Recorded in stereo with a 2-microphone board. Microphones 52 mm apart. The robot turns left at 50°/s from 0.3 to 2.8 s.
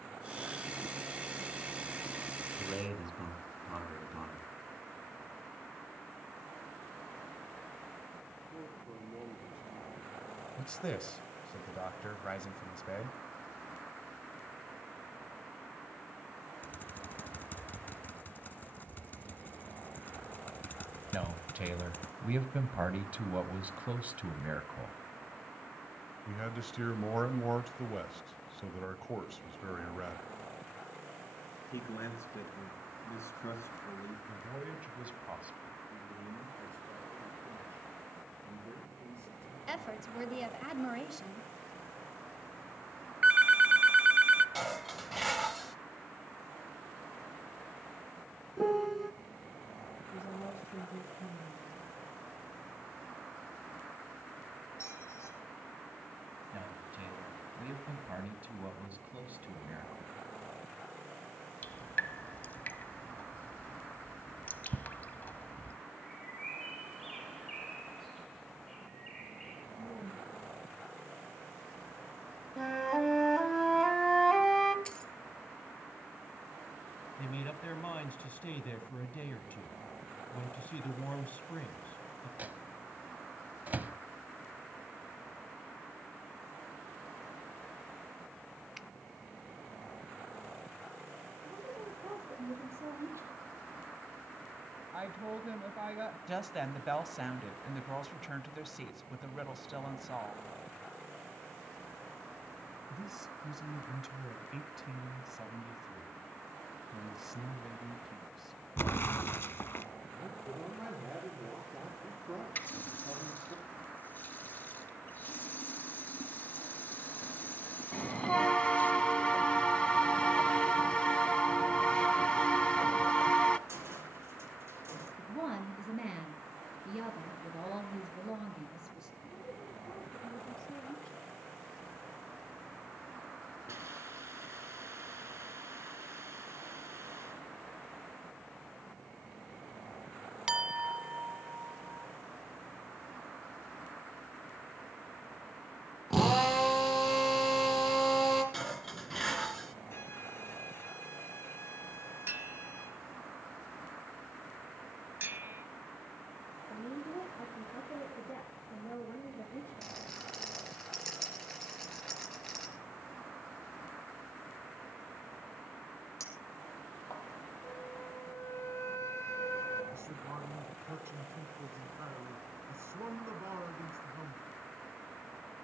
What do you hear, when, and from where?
2.6 s a man speaking: 20° right (ahead or behind), 3.5 m; by 4.5 s 10° right (ahead or behind), 3.5 m
8.5 s a man speaking: 25° right (ahead or behind), 5.5 m
10.6 s a man speaking: 20° left (ahead or behind), 1.3 m
16.6 s typing on a keyboard: 40° left (ahead or behind), 1.0 m
21.1 s a man speaking: 30° right (ahead or behind), 1.3 m
26.3 s a man speaking: 5° left (ahead or behind), 1.0 m
31.7 s a man speaking: 70° left (ahead or behind), 3 m
34.3 s a man speaking: 30° right (ahead or behind), 1.9 m
35.9 s a man speaking: 55° right (ahead or behind), 6 m
39.7 s a woman speaking: 5° right (ahead or behind), 1.2 m
43.2 s a phone ringing: 30° right (ahead or behind), 0.8 m
44.5 s dishes clattering: centre (ahead or behind), 0.8 m
48.6 s a piano: centre (ahead or behind), 0.9 m
50.1 s a woman speaking: 45° left (ahead or behind), 4 m
54.8 s a squeak: 60° left (ahead or behind), 7.5 m
56.5 s a man speaking: 35° right (ahead or behind), 2 m
61.6 s dripping: 35° left (ahead or behind), 1.1 m
66.0 s a bird: 5° left (ahead or behind), 6.5 m
69.8 s a woman speaking: 35° right (ahead or behind), 5 m
72.6 s a flute: centre (ahead or behind), 1.5 m
74.8 s a dropped coin: 20° left (ahead or behind), 0.9 m
77.2 s a man speaking: 30° left (ahead or behind), 1.6 m
82.4 s a microwave: 35° right (ahead or behind), 0.8 m
88.8 s a finger snap: 5° right (ahead or behind), 0.8 m
91.4 s a woman speaking: 60° right (ahead or behind), 7 m
94.9 s a woman speaking: 30° right (ahead or behind), 1.1 m
96.3 s a woman speaking: centre (ahead or behind), 1.1 m
102.9 s a man speaking: 5° right (ahead or behind), 1.7 m
108.8 s an explosion: 50° left (ahead or behind), 1.0 m
110.1 s a man speaking: 20° right (ahead or behind), 5.5 m
112.5 s a running tap: 40° left (ahead or behind), 3 m
117.9 s a bell: 20° left (ahead or behind), 0.8 m
123.7 s a cupboard door: 60° right (ahead or behind), 8.5 m
125.2 s a woman speaking: 15° right (ahead or behind), 4.5 m
129.2 s a woman speaking: 15° left (ahead or behind), 5 m
133.7 s a hiss: 65° right (ahead or behind), 2.5 m
140.5 s a clink: 15° right (ahead or behind), 0.5 m
146.1 s a drill: centre (ahead or behind), 5 m
148.5 s dishes clattering: 5° left (ahead or behind), 2 m
149.9 s a violin: 50° left (ahead or behind), 2 m
152.3 s a bell: 50° right (ahead or behind), 0.7 m
156.7 s a woman speaking: 35° left (ahead or behind), 5 m
159.8 s a rattle: 10° left (ahead or behind), 3.5 m
166.2 s a clink: 80° left, 4 m
167.6 s a flute: 65° left (ahead or behind), 2.5 m
169.9 s a man speaking: 60° right (ahead or behind), 2 m